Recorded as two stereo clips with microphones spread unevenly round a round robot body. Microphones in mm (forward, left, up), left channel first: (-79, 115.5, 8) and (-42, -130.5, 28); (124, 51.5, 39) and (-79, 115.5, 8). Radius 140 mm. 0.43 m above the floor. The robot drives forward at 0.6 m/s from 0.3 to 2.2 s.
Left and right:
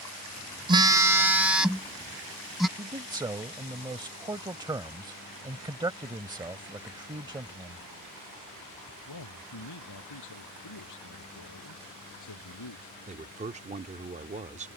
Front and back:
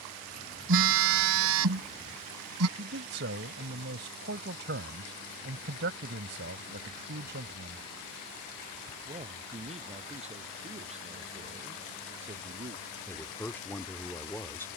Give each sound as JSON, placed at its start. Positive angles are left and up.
{"t": 0.7, "sound": "a phone buzzing", "azimuth_deg": -155}
{"t": 2.8, "sound": "a man speaking", "azimuth_deg": -155}
{"t": 9.1, "sound": "a man speaking", "azimuth_deg": 105}
{"t": 13.1, "sound": "a man speaking", "azimuth_deg": -105}